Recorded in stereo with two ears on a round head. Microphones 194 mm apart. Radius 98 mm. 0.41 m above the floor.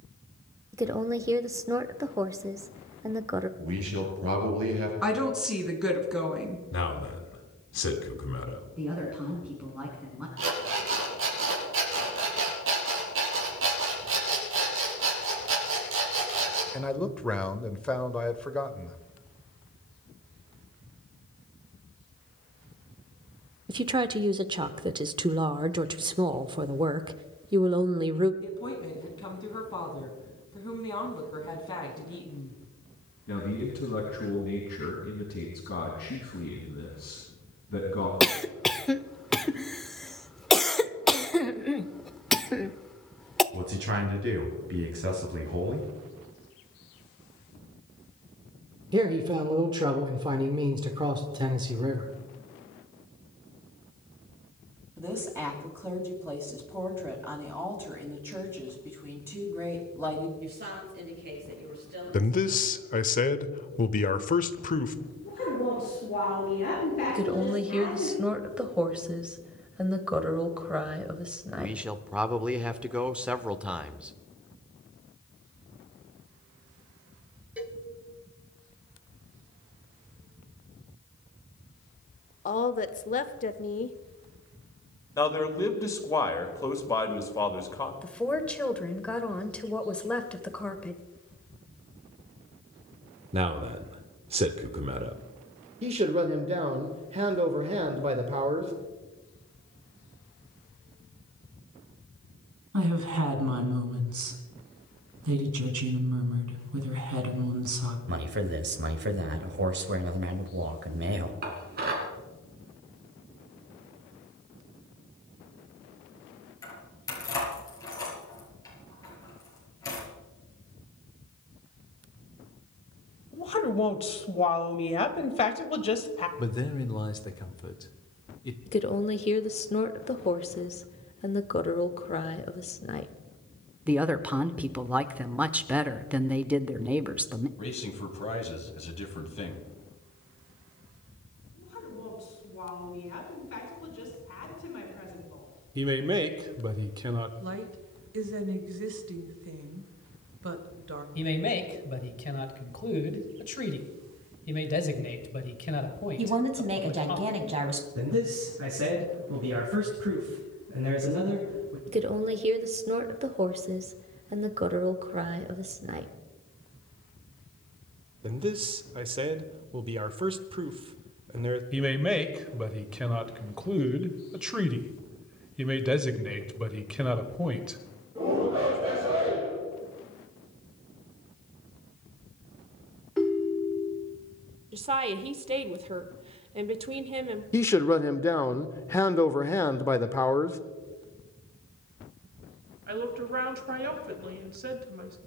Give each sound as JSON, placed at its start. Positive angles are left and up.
{"t": 0.7, "sound": "a woman speaking", "side_deg": -15, "distance_m": 0.8}
{"t": 3.6, "sound": "a man speaking", "side_deg": -80, "distance_m": 6.0}
{"t": 5.0, "sound": "a woman speaking", "side_deg": -5, "distance_m": 4.0}
{"t": 6.7, "sound": "a man speaking", "side_deg": 60, "distance_m": 2.0}
{"t": 8.8, "sound": "a woman speaking", "side_deg": -5, "distance_m": 4.0}
{"t": 10.4, "sound": "an alarm clock", "side_deg": -70, "distance_m": 6.0}
{"t": 16.7, "sound": "a man speaking", "side_deg": 5, "distance_m": 1.3}
{"t": 23.7, "sound": "a woman speaking", "side_deg": -20, "distance_m": 0.8}
{"t": 28.4, "sound": "a woman speaking", "side_deg": 20, "distance_m": 4.5}
{"t": 33.3, "sound": "a man speaking", "side_deg": 50, "distance_m": 3.5}
{"t": 38.2, "sound": "a cough", "side_deg": 0, "distance_m": 0.8}
{"t": 43.5, "sound": "a man speaking", "side_deg": -55, "distance_m": 3.0}
{"t": 48.9, "sound": "a man speaking", "side_deg": -20, "distance_m": 1.4}
{"t": 55.0, "sound": "a woman speaking", "side_deg": -10, "distance_m": 2.5}
{"t": 60.4, "sound": "a woman speaking", "side_deg": -50, "distance_m": 7.5}
{"t": 62.1, "sound": "a man speaking", "side_deg": 40, "distance_m": 1.1}
{"t": 65.2, "sound": "a woman speaking", "side_deg": 40, "distance_m": 9.0}
{"t": 67.1, "sound": "a woman speaking", "side_deg": -5, "distance_m": 1.9}
{"t": 71.5, "sound": "a man speaking", "side_deg": -5, "distance_m": 0.8}
{"t": 77.6, "sound": "a cowbell", "side_deg": -5, "distance_m": 1.3}
{"t": 82.5, "sound": "a woman speaking", "side_deg": 35, "distance_m": 0.9}
{"t": 85.2, "sound": "a man speaking", "side_deg": 15, "distance_m": 1.9}
{"t": 88.0, "sound": "a woman speaking", "side_deg": 5, "distance_m": 1.7}
{"t": 93.3, "sound": "a man speaking", "side_deg": -30, "distance_m": 0.9}
{"t": 95.8, "sound": "a man speaking", "side_deg": -30, "distance_m": 1.3}
{"t": 102.7, "sound": "a woman speaking", "side_deg": -75, "distance_m": 3.5}
{"t": 108.1, "sound": "a man speaking", "side_deg": -55, "distance_m": 2.0}
{"t": 111.4, "sound": "dishes clattering", "side_deg": -50, "distance_m": 3.5}
{"t": 116.6, "sound": "keys jangling", "side_deg": 15, "distance_m": 6.5}
{"t": 123.3, "sound": "a woman speaking", "side_deg": 30, "distance_m": 1.8}
{"t": 126.4, "sound": "a man speaking", "side_deg": 20, "distance_m": 1.3}
{"t": 128.7, "sound": "a woman speaking", "side_deg": 30, "distance_m": 1.0}
{"t": 133.9, "sound": "a woman speaking", "side_deg": -5, "distance_m": 0.7}
{"t": 137.6, "sound": "a man speaking", "side_deg": 30, "distance_m": 3.5}
{"t": 141.5, "sound": "a woman speaking", "side_deg": 55, "distance_m": 4.5}
{"t": 145.8, "sound": "a man speaking", "side_deg": -20, "distance_m": 1.0}
{"t": 147.4, "sound": "a woman speaking", "side_deg": -60, "distance_m": 1.8}
{"t": 151.2, "sound": "a man speaking", "side_deg": 40, "distance_m": 2.0}
{"t": 156.2, "sound": "a woman speaking", "side_deg": -30, "distance_m": 3.0}
{"t": 157.9, "sound": "a man speaking", "side_deg": -80, "distance_m": 5.5}
{"t": 161.9, "sound": "a woman speaking", "side_deg": -30, "distance_m": 1.2}
{"t": 168.2, "sound": "a man speaking", "side_deg": -25, "distance_m": 1.0}
{"t": 171.7, "sound": "a man speaking", "side_deg": -5, "distance_m": 1.4}
{"t": 178.2, "sound": "a shout", "side_deg": -20, "distance_m": 7.5}
{"t": 183.2, "sound": "a ringtone", "side_deg": 0, "distance_m": 0.8}
{"t": 184.7, "sound": "a woman speaking", "side_deg": -25, "distance_m": 1.1}
{"t": 187.5, "sound": "a man speaking", "side_deg": 15, "distance_m": 0.7}
{"t": 192.9, "sound": "a woman speaking", "side_deg": -45, "distance_m": 2.5}